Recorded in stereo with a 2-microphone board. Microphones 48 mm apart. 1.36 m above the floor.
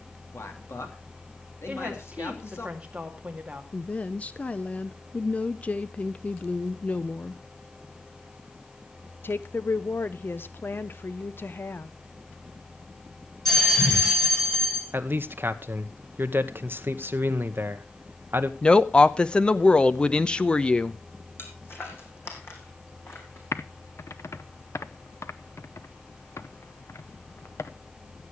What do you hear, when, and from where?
0.3 s a man speaking: 70° left (ahead or behind), 2.5 m
1.7 s a woman speaking: 25° right (ahead or behind), 2 m
3.7 s a woman speaking: 30° left (ahead or behind), 0.5 m
9.2 s a woman speaking: 50° left (ahead or behind), 0.8 m
13.4 s a bell: 10° left (ahead or behind), 7 m
14.9 s a man speaking: 50° right (ahead or behind), 0.9 m
18.6 s a woman speaking: 20° left (ahead or behind), 0.7 m
21.4 s footsteps: 55° left (ahead or behind), 2.5 m; by 23.4 s 65° left (ahead or behind), 4 m
23.5 s typing on a keyboard: 75° left (ahead or behind), 0.7 m